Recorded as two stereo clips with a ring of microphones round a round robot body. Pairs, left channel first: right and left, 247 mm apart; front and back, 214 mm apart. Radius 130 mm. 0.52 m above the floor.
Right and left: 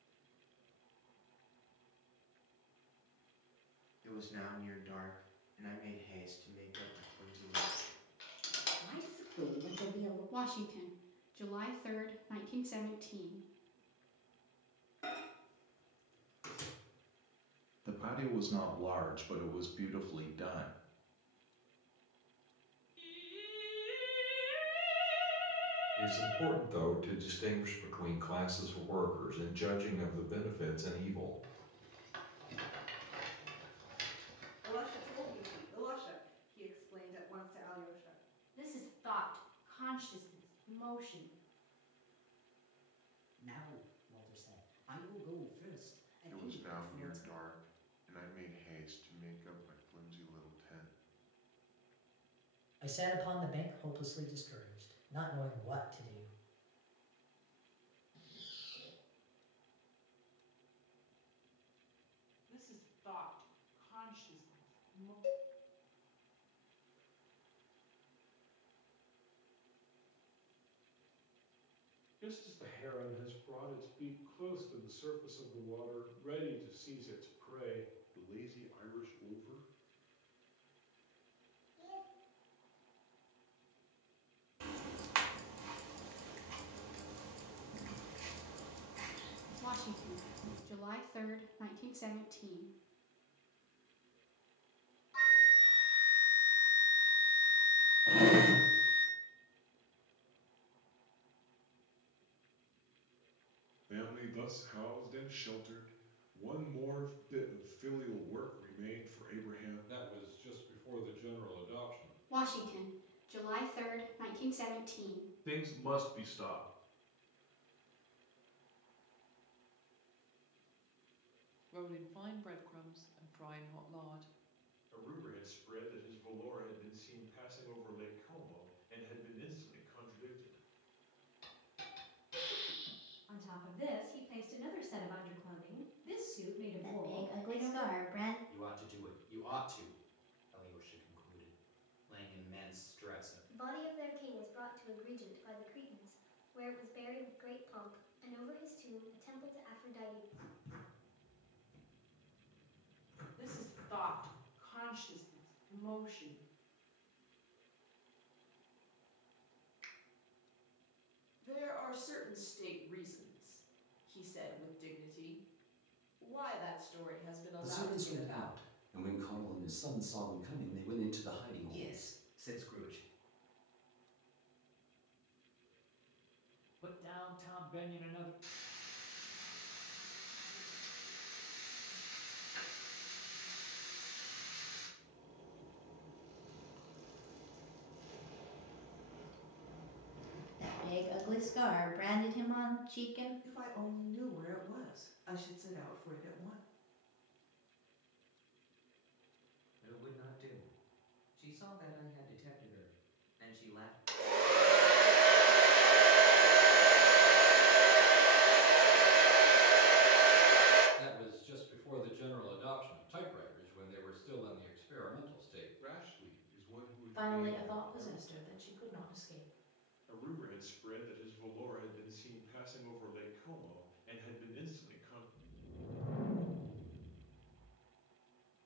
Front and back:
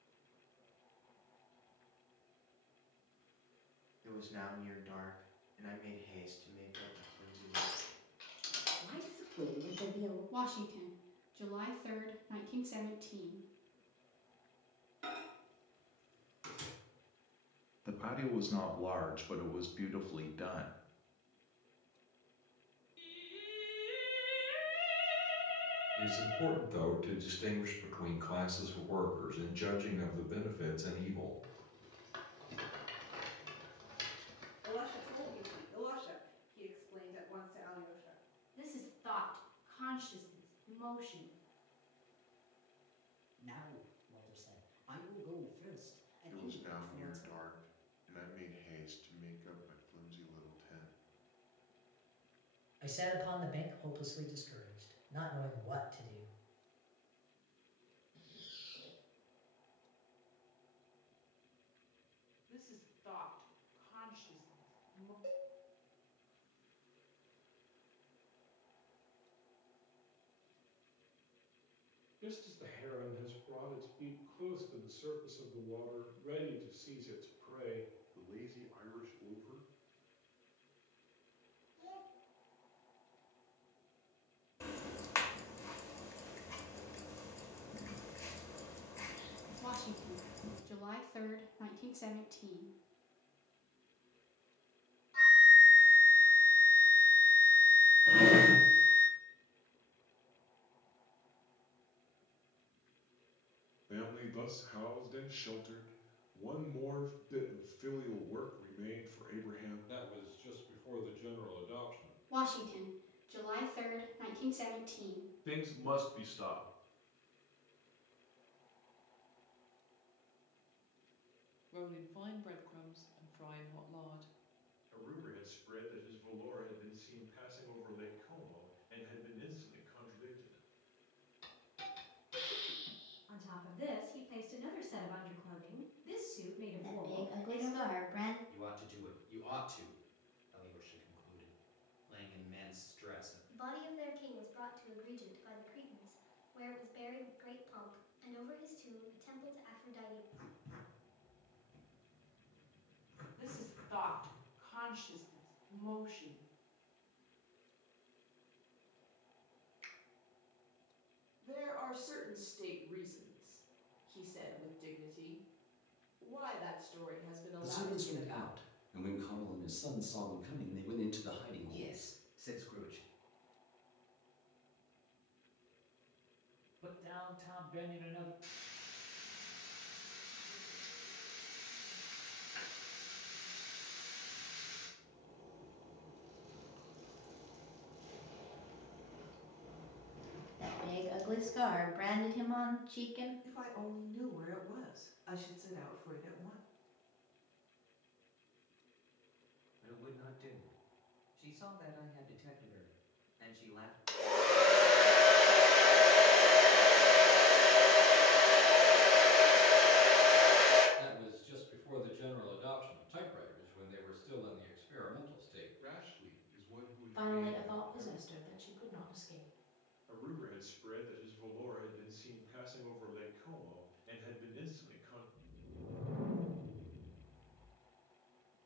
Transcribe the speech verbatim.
It was now near dark, and I made haste to make up the flimsy lock. Why discipline when the veil Washington, July third, nineteen seventeen. The patio was not large, but it was beautifully done. It is important, though, to distinguish between classes of workers in judging of the benefits and evil. Alyosha told me to. Alyosha, he explained at once to Alyosha. This is thought, consciousness, emotion. Now, Walter said, I will go first. And it was now near dark, and I made haste to make up my flimsy little tent. I sat upon the bank hopelessly discouraged, not knowing what to do. This is thought, consciousness, emotion. Just as the heron has brought its beak close to the surface of the water, ready to seize its prey, the lazy Irish loafer. Washington, July third, nineteen seventeen. Family thus housed and sheltered, one more bit of filial work remained for Abraham. That was just before the general adoption. Washington, July third, nineteen seventeen. Things must be stopped. Roll in fine breadcrumbs and fry in hot lard. A rumor had spread that his volor had been seen passing over Lake Como and had been instantly contradicted. On top of this, he placed another set of underclothing. This suit made of that wool. That big, ugly scar, Bren. You ought to do it. You ought to, Alyosha concluded, laying immense stress. The body of their king was brought to Agrigent by the Cretans, where it was buried with great pomp, and over his tomb a temple to Aphrodite. This is thought, consciousness, emotion. There are certain state reasons, he said with dignity, why that story has been allowed to get about. The servants went out, and when Connell and his son saw them coming, they went into the hiding hole. Yes, said Scrooge. Put down Tom Benyon another... That big, ugly scar branded him on cheek and... If I only knew where it was, I should set out for it at once. But it would not do. She saw that I had detected her, and she laughed. That was just before the general adoption of typewriters, when they were still in the experimental state. Rashleigh is one who is Finally, a thought possessed her that she could not escape. A rumor had spread that his volor had been seen passing over Lake Como and had been instantly con-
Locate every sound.
4.0 s a man speaking: 110° right, 1.1 m; by 7.7 s 25° right, 2 m
6.7 s crushing: 50° right, 0.8 m
8.8 s a woman speaking: 110° right, 1.5 m
10.3 s a woman speaking: 170° right, 0.7 m
15.0 s a microwave: 165° right, 0.8 m
17.9 s a man speaking: 70° left, 0.7 m
23.0 s singing: 5° right, 1.0 m
26.0 s a man speaking: 30° right, 1.9 m
31.4 s a rattle: 120° left, 1.0 m
34.6 s a woman speaking: 15° right, 1.1 m
38.6 s a woman speaking: 55° right, 1.8 m
43.4 s a man speaking: 135° left, 1.1 m
46.3 s a man speaking: 10° left, 0.7 m
52.8 s a man speaking: 150° left, 0.9 m
58.1 s a squeak: 60° right, 1.6 m
62.5 s a woman speaking: 30° right, 1.2 m
65.2 s a cowbell: 120° right, 0.7 m
72.2 s a man speaking: 175° right, 1.6 m
78.2 s a man speaking: 115° right, 0.7 m
81.8 s a child speaking: 50° right, 2 m
84.6 s ticking: 80° left, 0.6 m
89.6 s a woman speaking: 40° right, 0.7 m
95.1 s a flute: 45° right, 1.4 m
98.1 s a drawer: 15° right, 1.5 m
103.9 s a man speaking: 60° left, 0.9 m
109.9 s a man speaking: 45° left, 1.0 m
112.3 s a woman speaking: 140° right, 1.7 m
115.5 s a man speaking: 10° right, 1.8 m
121.7 s a woman speaking: 5° left, 0.7 m
124.9 s a man speaking: 35° right, 1.9 m
131.4 s a hiss: 40° right, 1.6 m
133.3 s a woman speaking: 10° right, 1.7 m
136.8 s a woman speaking: 20° right, 0.7 m
138.5 s a man speaking: 15° right, 1.7 m
143.5 s a woman speaking: 10° right, 1.5 m
150.3 s writing: 40° right, 1.0 m
153.4 s a woman speaking: 30° right, 2 m
159.8 s a finger snap: 145° left, 0.8 m
161.4 s a woman speaking: 115° right, 1.2 m
167.6 s a man speaking: 15° left, 1.2 m
171.7 s a man speaking: straight ahead, 1.8 m
176.8 s a man speaking: 150° right, 0.9 m
178.4 s frying: 50° right, 1.9 m
185.0 s a zipper: 140° left, 0.8 m
190.6 s a woman speaking: 80° right, 0.8 m
193.4 s a woman speaking: 50° right, 1.7 m
199.8 s a man speaking: 70° right, 1.5 m
204.1 s a hair dryer: 85° left, 0.8 m
211.0 s a man speaking: 155° right, 1.7 m
215.8 s a man speaking: 140° right, 1.3 m
217.1 s a woman speaking: 40° right, 1.9 m
220.1 s a man speaking: 120° right, 1.3 m
225.3 s a whoosh: 135° right, 0.6 m